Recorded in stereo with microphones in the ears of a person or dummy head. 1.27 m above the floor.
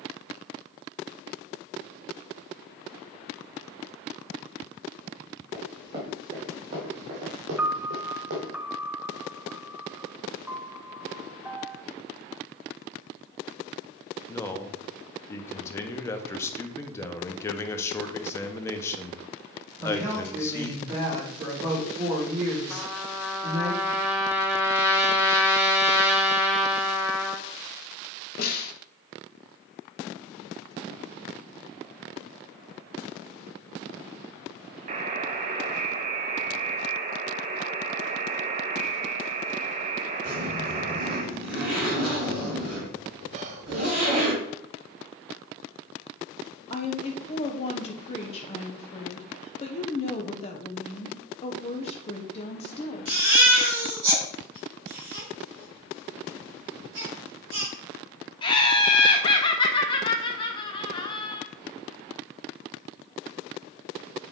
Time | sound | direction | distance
5.5 | running footsteps | 20° right (ahead or behind) | 2.5 m
7.6 | a piano | 5° right (ahead or behind) | 0.5 m
14.3 | a man speaking | 20° left (ahead or behind) | 0.9 m
19.8 | a woman speaking | 25° right (ahead or behind) | 3.5 m
22.7 | a trumpet | 5° left (ahead or behind) | 0.6 m
28.4 | a snare drum | 55° left (ahead or behind) | 1.3 m
34.9 | a buzzer | 45° right (ahead or behind) | 1.0 m
40.2 | a zipper | 60° right (ahead or behind) | 3.5 m
43.3 | whispering | 45° right (ahead or behind) | 1.0 m
46.7 | a woman speaking | 35° left (ahead or behind) | 0.9 m
53.0 | a baby crying | 30° right (ahead or behind) | 4 m
58.4 | laughter | 30° left (ahead or behind) | 0.8 m